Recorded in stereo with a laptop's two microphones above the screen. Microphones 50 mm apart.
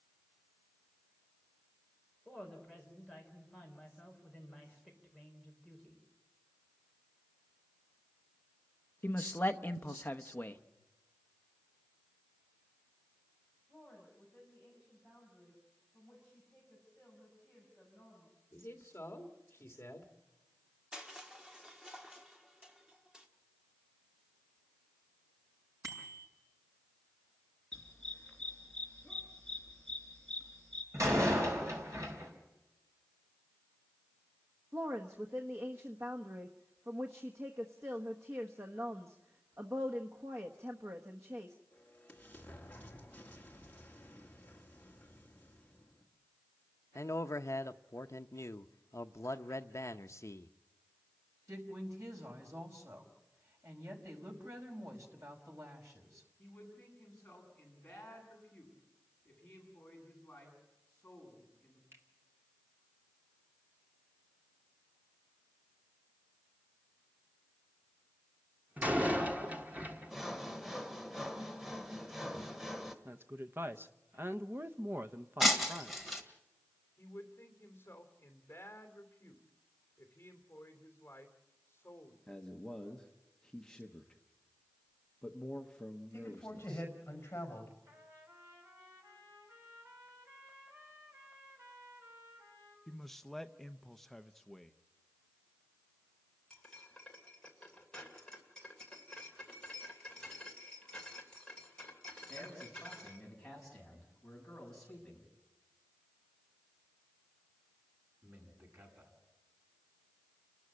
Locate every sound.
2.2 s a woman speaking: 5° right (ahead or behind), 5 m
9.0 s a man speaking: 40° left (ahead or behind), 0.8 m
13.7 s a woman speaking: 15° right (ahead or behind), 7 m
18.5 s a man speaking: 50° left (ahead or behind), 2 m
20.9 s crushing: 15° right (ahead or behind), 1.1 m
25.8 s a bicycle bell: 85° right, 7.5 m
27.7 s a dog barking: 20° left (ahead or behind), 4 m
30.9 s a door slam: 80° right, 4 m
34.7 s a woman speaking: 60° right (ahead or behind), 1.2 m
41.7 s an explosion: 30° left (ahead or behind), 1.9 m
47.0 s a man speaking: 70° left (ahead or behind), 0.6 m
51.5 s a woman speaking: 80° right, 5 m
56.4 s a man speaking: 20° left (ahead or behind), 7 m
61.9 s a finger snap: 65° right (ahead or behind), 2.5 m
68.8 s a door slam: 30° right (ahead or behind), 1.4 m
70.1 s sawing: 5° right (ahead or behind), 1.0 m
73.0 s a woman speaking: 50° right (ahead or behind), 0.8 m
75.4 s breaking glass: centre (ahead or behind), 1.5 m
77.0 s a man speaking: 45° left (ahead or behind), 2.5 m
82.3 s a man speaking: 15° left (ahead or behind), 1.0 m
86.1 s a man speaking: 45° left (ahead or behind), 5.5 m
87.9 s a trumpet: 75° right (ahead or behind), 4 m
92.9 s a man speaking: 5° left (ahead or behind), 0.5 m
96.5 s cutlery clinking: 15° left (ahead or behind), 2.5 m
102.3 s a man speaking: 10° left (ahead or behind), 6 m
108.2 s a man speaking: 85° right, 7 m